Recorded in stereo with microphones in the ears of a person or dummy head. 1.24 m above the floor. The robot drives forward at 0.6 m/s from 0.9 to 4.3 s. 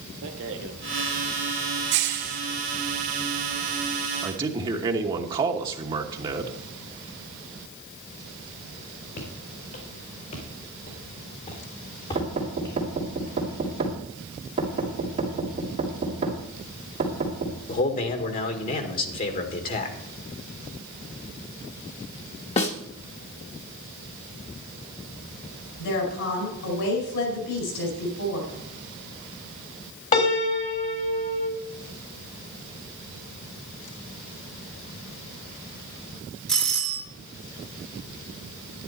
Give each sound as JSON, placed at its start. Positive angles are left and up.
{"t": 0.2, "sound": "a rattle", "side_deg": -65, "distance_m": 1.1}
{"t": 4.2, "sound": "a man speaking", "side_deg": -30, "distance_m": 1.2}
{"t": 9.2, "sound": "footsteps", "side_deg": 50, "distance_m": 4.5}
{"t": 12.2, "sound": "knocking", "side_deg": -40, "distance_m": 3.0}
{"t": 17.7, "sound": "a man speaking", "side_deg": 40, "distance_m": 2.0}
{"t": 22.6, "sound": "a snare drum", "side_deg": 30, "distance_m": 1.2}
{"t": 25.8, "sound": "a woman speaking", "side_deg": 75, "distance_m": 5.0}
{"t": 30.1, "sound": "a piano", "side_deg": 35, "distance_m": 2.5}
{"t": 36.5, "sound": "a doorbell", "side_deg": 0, "distance_m": 4.5}